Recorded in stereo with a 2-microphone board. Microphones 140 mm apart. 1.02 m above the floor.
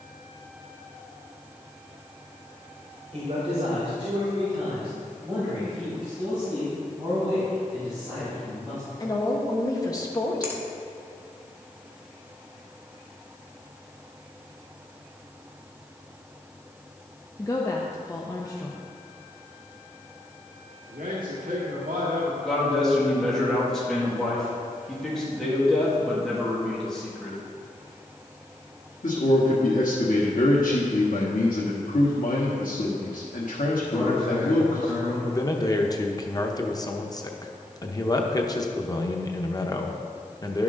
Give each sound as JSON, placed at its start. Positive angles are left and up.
{"t": 3.1, "sound": "a man speaking", "side_deg": -50, "distance_m": 3.5}
{"t": 9.0, "sound": "a woman speaking", "side_deg": 25, "distance_m": 1.4}
{"t": 10.4, "sound": "a finger snap", "side_deg": -15, "distance_m": 1.4}
{"t": 17.4, "sound": "a woman speaking", "side_deg": 25, "distance_m": 0.7}
{"t": 20.9, "sound": "a man speaking", "side_deg": -75, "distance_m": 1.9}
{"t": 22.4, "sound": "a man speaking", "side_deg": 5, "distance_m": 2.0}
{"t": 29.0, "sound": "a man speaking", "side_deg": 70, "distance_m": 1.3}
{"t": 33.9, "sound": "a man speaking", "side_deg": 5, "distance_m": 3.0}
{"t": 35.2, "sound": "a man speaking", "side_deg": 25, "distance_m": 0.8}